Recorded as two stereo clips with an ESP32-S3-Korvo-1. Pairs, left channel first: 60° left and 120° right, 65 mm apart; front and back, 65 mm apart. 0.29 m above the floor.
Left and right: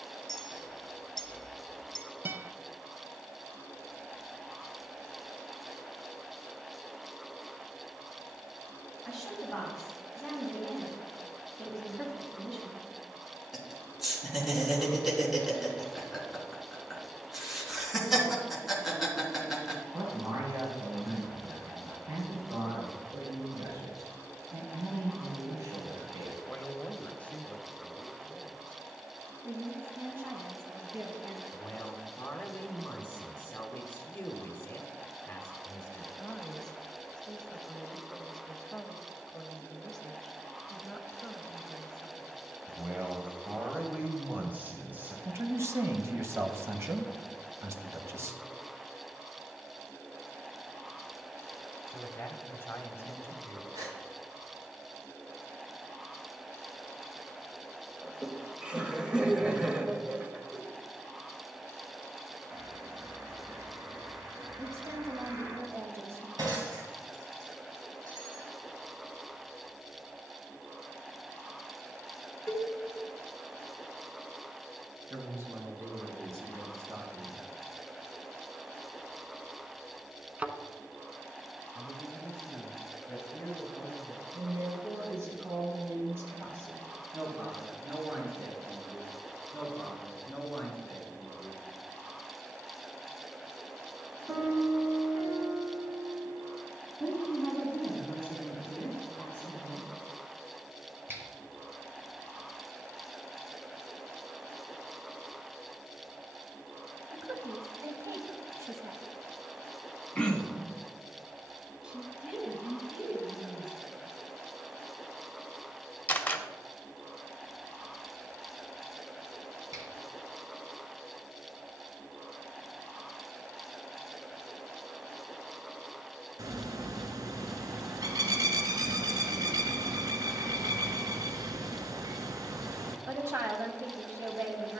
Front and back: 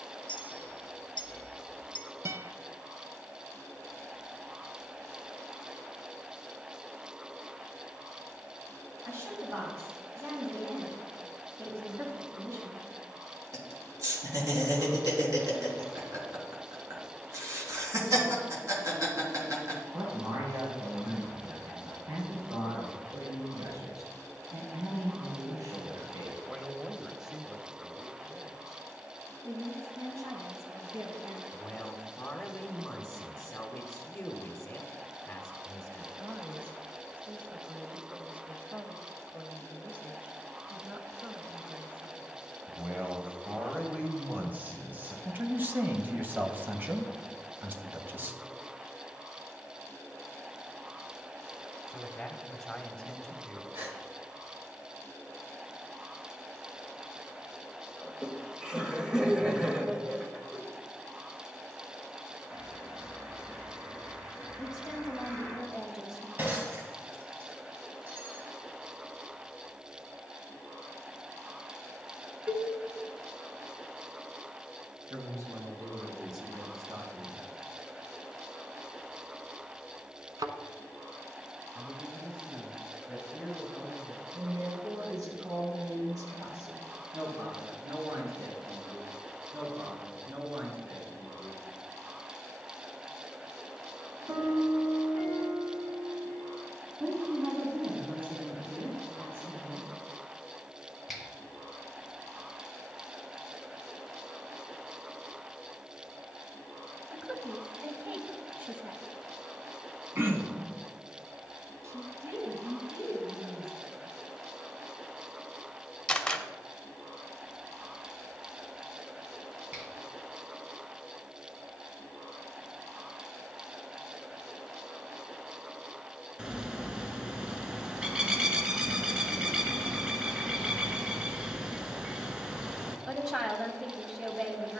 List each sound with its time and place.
0.3 s a clink: 10° right, 0.7 m
2.2 s a guitar: 160° right, 0.6 m
9.1 s a woman speaking: 150° left, 3 m
13.5 s laughter: 155° left, 4 m
19.9 s a man speaking: 155° right, 4.5 m
26.5 s a man speaking: 110° left, 1.0 m
29.4 s a woman speaking: 170° right, 2.5 m
31.5 s a man speaking: 50° left, 1.0 m
36.2 s a woman speaking: 140° left, 1.1 m
42.7 s a man speaking: 145° right, 1.3 m
45.2 s a man speaking: 135° right, 1.2 m
51.9 s a man speaking: 80° left, 1.4 m
53.7 s a gasp: 130° right, 4.5 m
58.0 s laughter: 140° right, 1.0 m
62.5 s a bird: 135° right, 3.5 m
64.6 s a woman speaking: 105° right, 1.6 m
66.4 s breaking glass: 125° right, 4.5 m
72.5 s a cowbell: 110° left, 0.8 m
75.1 s a man speaking: 160° right, 3 m
80.4 s a thud: 170° left, 0.8 m
81.8 s a man speaking: 100° left, 2 m
84.3 s a woman speaking: 170° right, 5 m
87.1 s a man speaking: straight behind, 4 m
89.5 s a man speaking: 135° left, 3.5 m
94.3 s a piano: 175° right, 3 m
97.0 s a woman speaking: 130° left, 2 m
101.1 s a finger snap: 95° right, 1.6 m
107.1 s a woman speaking: 120° right, 1.3 m
110.2 s throat clearing: 135° left, 1.2 m
111.8 s a woman speaking: 170° left, 1.8 m
116.1 s a camera shutter: 60° left, 0.8 m
119.7 s a finger snap: 120° right, 2 m
126.4 s a bird: 100° right, 1.1 m
133.1 s a woman speaking: 100° right, 1.7 m